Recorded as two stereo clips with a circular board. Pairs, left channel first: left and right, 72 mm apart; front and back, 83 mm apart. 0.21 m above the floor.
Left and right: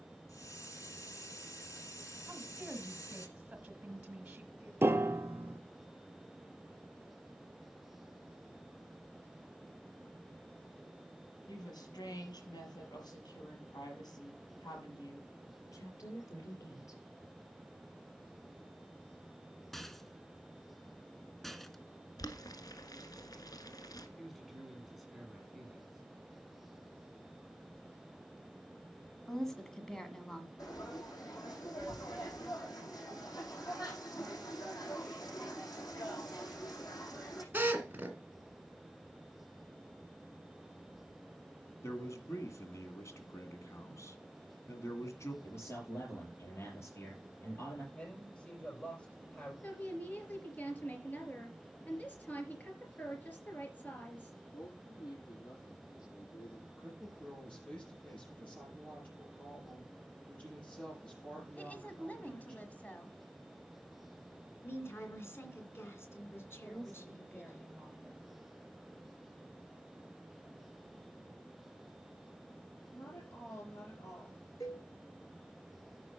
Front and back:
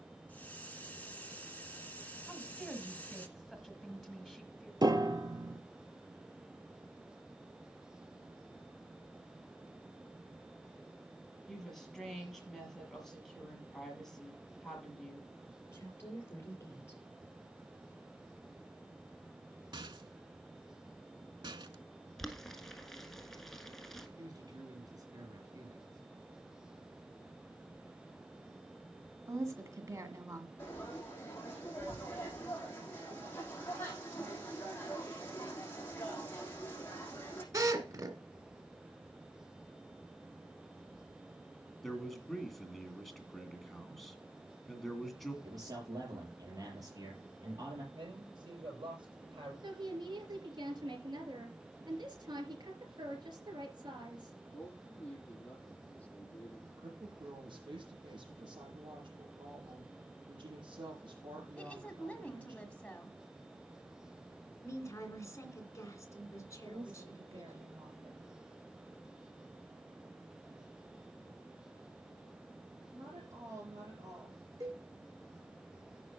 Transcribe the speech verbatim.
How dare you say such a thing to me, Shakespeare? We have a strange method of securing privacy, haven't you? Chapter thirty-eight. Elizabeth could bear it no longer. There was grief in the aristocratic house, and there was joy. It was self-leveling in an atmosphere, and automatic. And seemed to have lost power. So he immediately began to make another, and this time he cut the fur just the right size. Both believed the record was a crippled girl is face to face with a psychological problem, which in itself is far beyond. It isn't living to live so. Meantime, I sank aghast into his chair, wishing to bear it no longer. Not at all, not at all.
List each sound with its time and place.
0.3 s a hiss: 65° left, 1.9 m
2.3 s a woman speaking: 95° right, 1.4 m
4.8 s a piano: 145° right, 0.7 m
11.5 s a woman speaking: 85° left, 5.5 m
15.7 s a woman speaking: 55° left, 5.5 m
19.7 s a rattle: 175° left, 0.6 m
22.2 s boiling: 85° left, 1.5 m
24.2 s a man speaking: straight behind, 1.7 m
29.3 s a woman speaking: 170° left, 1.7 m
30.6 s frying: 65° left, 5.5 m
37.5 s a drill: 150° right, 1.9 m
41.8 s a man speaking: 90° left, 2.5 m
45.4 s a man speaking: 140° left, 4.5 m
47.9 s a man speaking: 165° left, 6 m
49.6 s a woman speaking: 155° left, 4.5 m
54.5 s a man speaking: 70° left, 6 m
56.8 s a woman speaking: 160° left, 5 m
61.6 s a woman speaking: 55° left, 1.5 m
64.6 s a woman speaking: 45° left, 2 m
66.6 s a woman speaking: 175° left, 5.5 m
72.9 s a woman speaking: 140° left, 4.5 m
74.6 s a cowbell: 130° left, 4.5 m